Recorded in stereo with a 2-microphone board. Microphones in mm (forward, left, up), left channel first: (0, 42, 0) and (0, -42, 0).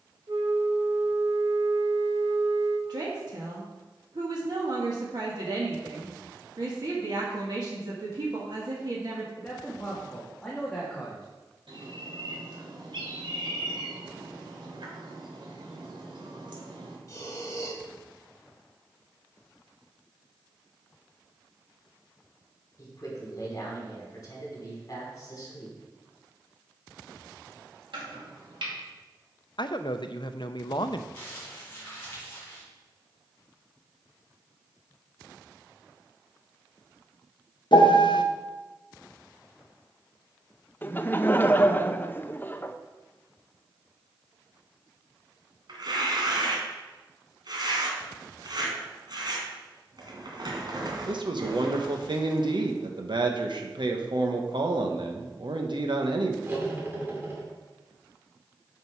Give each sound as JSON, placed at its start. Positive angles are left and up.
{"t": 0.3, "sound": "a flute", "side_deg": -75, "distance_m": 1.4}
{"t": 2.9, "sound": "a woman speaking", "side_deg": -55, "distance_m": 1.5}
{"t": 9.4, "sound": "a man speaking", "side_deg": 10, "distance_m": 2.0}
{"t": 11.7, "sound": "a bird", "side_deg": -75, "distance_m": 2.5}
{"t": 17.1, "sound": "breathing", "side_deg": 40, "distance_m": 1.8}
{"t": 22.8, "sound": "a man speaking", "side_deg": 40, "distance_m": 4.5}
{"t": 27.9, "sound": "chopping", "side_deg": -85, "distance_m": 2.5}
{"t": 29.6, "sound": "a man speaking", "side_deg": 65, "distance_m": 0.6}
{"t": 31.1, "sound": "crumpling", "side_deg": 25, "distance_m": 4.0}
{"t": 37.7, "sound": "a piano", "side_deg": 70, "distance_m": 0.8}
{"t": 40.8, "sound": "laughter", "side_deg": 25, "distance_m": 0.6}
{"t": 45.7, "sound": "tearing paper", "side_deg": -60, "distance_m": 2.5}
{"t": 51.1, "sound": "a man speaking", "side_deg": -65, "distance_m": 1.2}
{"t": 56.5, "sound": "cutlery clinking", "side_deg": -30, "distance_m": 2.5}